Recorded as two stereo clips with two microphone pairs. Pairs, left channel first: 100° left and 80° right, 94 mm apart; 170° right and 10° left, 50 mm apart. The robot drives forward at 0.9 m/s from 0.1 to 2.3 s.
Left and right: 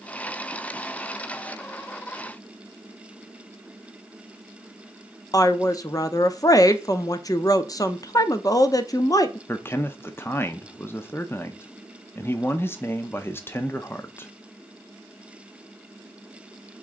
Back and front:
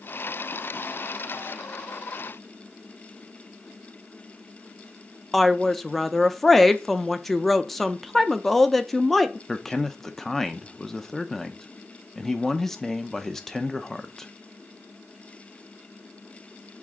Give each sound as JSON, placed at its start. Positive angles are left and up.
{"t": 5.3, "sound": "a woman speaking", "azimuth_deg": 110, "distance_m": 0.6}
{"t": 9.5, "sound": "a man speaking", "azimuth_deg": 120, "distance_m": 0.6}